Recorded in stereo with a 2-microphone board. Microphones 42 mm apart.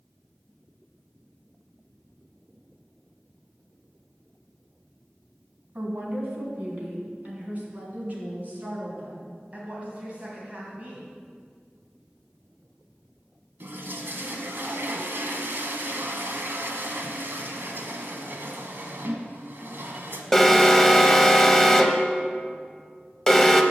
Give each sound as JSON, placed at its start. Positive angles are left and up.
{"t": 5.8, "sound": "a woman speaking", "side_deg": -40, "distance_m": 2.5}
{"t": 9.5, "sound": "a woman speaking", "side_deg": -35, "distance_m": 1.8}
{"t": 13.6, "sound": "a toilet flushing", "side_deg": -60, "distance_m": 1.1}
{"t": 20.3, "sound": "an alarm", "side_deg": 10, "distance_m": 0.8}